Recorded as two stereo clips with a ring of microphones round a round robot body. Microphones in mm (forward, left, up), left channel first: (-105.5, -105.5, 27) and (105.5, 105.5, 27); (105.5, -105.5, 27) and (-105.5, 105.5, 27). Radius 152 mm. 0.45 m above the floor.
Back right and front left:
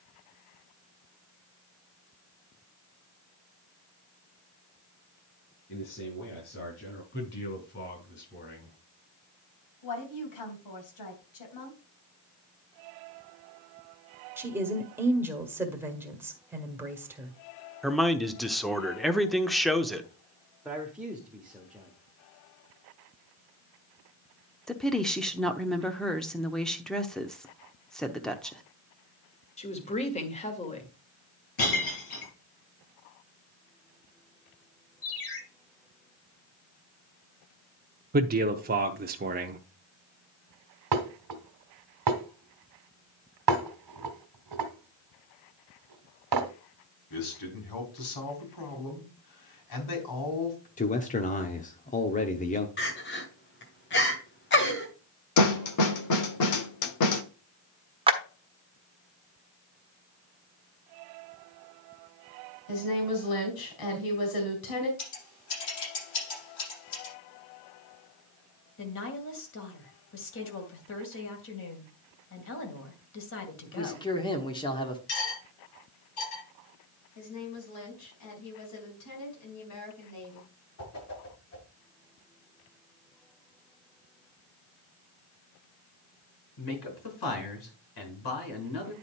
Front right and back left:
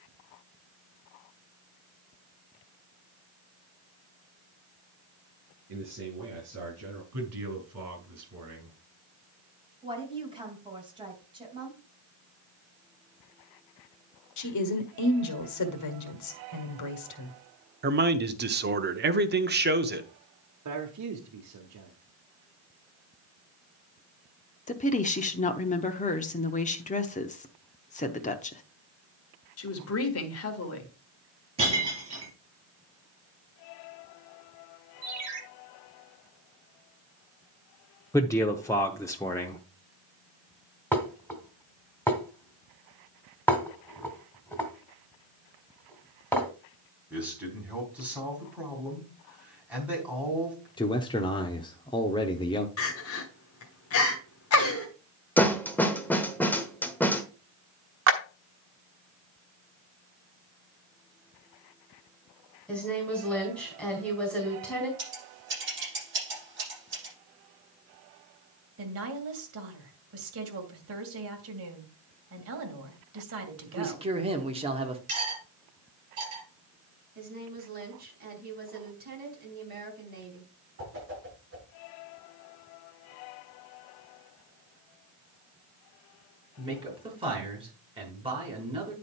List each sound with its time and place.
5.7 s a man speaking: 175° left, 6.5 m
7.1 s a man speaking: 170° left, 5 m
9.8 s a woman speaking: 150° right, 4 m
14.4 s a woman speaking: 35° right, 1.5 m
17.8 s a man speaking: 135° left, 0.8 m
20.6 s a man speaking: 130° left, 1.3 m
24.7 s a woman speaking: 50° right, 0.9 m
29.6 s a woman speaking: 70° right, 1.8 m
31.6 s breaking glass: 155° right, 6.5 m
35.0 s a ringtone: 175° left, 5 m
38.1 s a man speaking: 25° left, 0.8 m
40.9 s dishes clattering: 40° left, 1.6 m
47.1 s a man speaking: 140° right, 3.5 m
50.8 s a man speaking: 100° right, 0.9 m
52.8 s crying: 85° right, 1.7 m
55.4 s a snare drum: 130° right, 0.9 m
58.1 s a clap: 110° left, 1.3 m
62.7 s a woman speaking: 130° right, 3.5 m
65.0 s scissors: 170° right, 5.5 m
68.8 s a woman speaking: straight behind, 2 m
73.7 s a man speaking: 175° left, 1.4 m
75.1 s cutlery clinking: straight behind, 5.5 m
77.2 s a woman speaking: 165° right, 4.5 m
80.8 s a whoosh: 175° right, 6 m
86.6 s a man speaking: 150° right, 5 m